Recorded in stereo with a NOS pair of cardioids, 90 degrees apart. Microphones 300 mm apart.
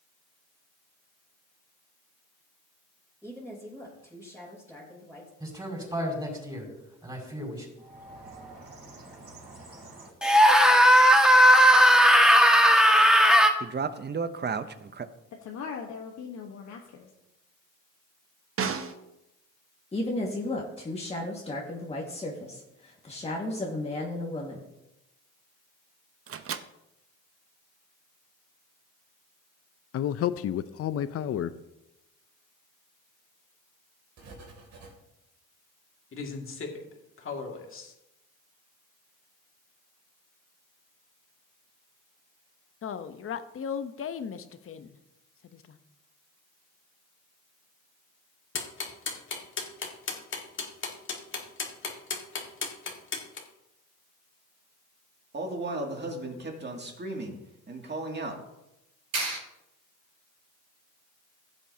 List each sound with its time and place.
3.2 s a woman speaking: 5° right, 3.5 m
5.4 s a man speaking: 15° right, 5.5 m
7.8 s a bird: 35° right, 5 m
10.2 s a scream: straight ahead, 1.7 m
13.6 s a man speaking: 35° right, 0.8 m
15.3 s a woman speaking: 65° left, 1.3 m
18.6 s a snare drum: 45° right, 0.9 m
19.9 s a woman speaking: 20° left, 1.8 m
26.3 s a microwave: 50° right, 0.8 m
29.9 s a man speaking: 55° left, 0.5 m
34.2 s writing: 65° right, 3 m
36.1 s a woman speaking: 45° left, 2 m
42.8 s a woman speaking: 45° left, 0.9 m
48.5 s ticking: 40° left, 1.9 m
55.3 s a man speaking: 35° right, 2.5 m
59.1 s a clap: 55° right, 4 m